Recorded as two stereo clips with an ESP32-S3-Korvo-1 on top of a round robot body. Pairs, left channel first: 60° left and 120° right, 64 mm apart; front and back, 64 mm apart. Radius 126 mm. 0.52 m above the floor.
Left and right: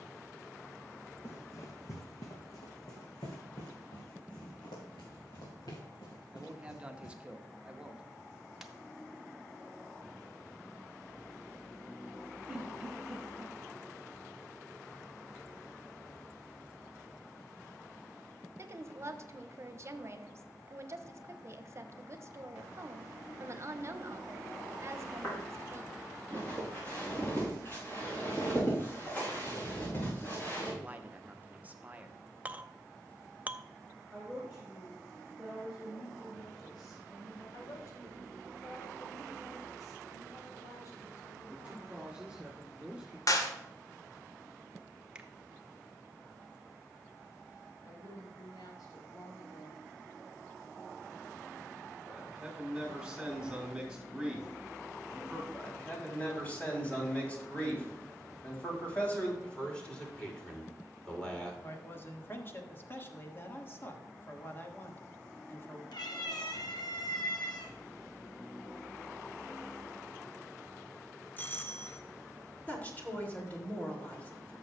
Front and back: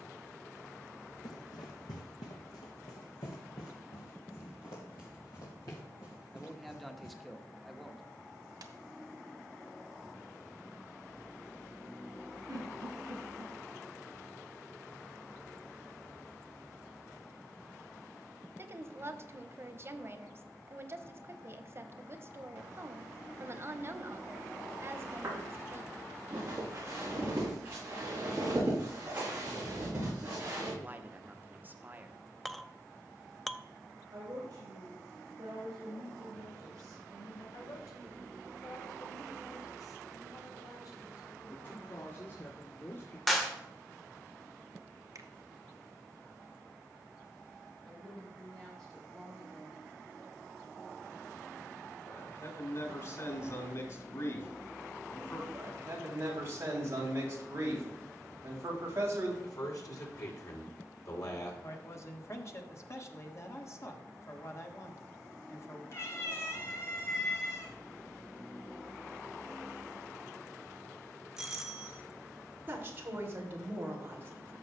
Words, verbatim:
I won't have Dante's kill. I won't. Dickens loved to encourage young writers who would just as quickly accept a good story or poem from an unknown author as from his painting. Why did I not expire? I wrote to you, flowers beneath your lotus, and you have I wrote to you, flowers beneath your lotus, and you have obliged me. The two clauses have been ghosted. I would have renounced it long ago. Heaven never sends unmixed grief. And for, heaven never sends unmixed grief. And for Professor... The first is a patron, the last... For it was in friendship especially that I sought for what I wanted, and for... Such toys are demoralizing for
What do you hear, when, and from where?
1.2 s running footsteps: 5° left, 1.3 m; by 7.2 s 40° left, 4 m
6.3 s a man speaking: 90° right, 1.2 m
8.6 s a ringtone: 155° left, 1.1 m
12.5 s a giggle: 155° left, 5 m
18.6 s a woman speaking: 145° right, 1.2 m
25.2 s footsteps: 120° left, 5 m
30.8 s a man speaking: 160° right, 1.0 m
32.5 s a clink: 85° right, 0.7 m
34.1 s a woman speaking: 145° left, 4.5 m
37.5 s a woman speaking: 25° left, 3 m
41.5 s a man speaking: 50° right, 2.5 m
43.3 s a clap: 90° left, 1.6 m
45.1 s a finger snap: 165° left, 1.1 m
47.8 s a woman speaking: 85° left, 4 m
52.1 s a man speaking: 40° right, 3.5 m
55.5 s a man speaking: 125° left, 3.5 m
59.4 s a man speaking: 15° right, 2.5 m
61.6 s a man speaking: 20° left, 1.6 m
65.9 s a cat meowing: 50° left, 1.3 m
71.4 s a doorbell: 105° left, 1.3 m
72.7 s a woman speaking: 120° left, 2.5 m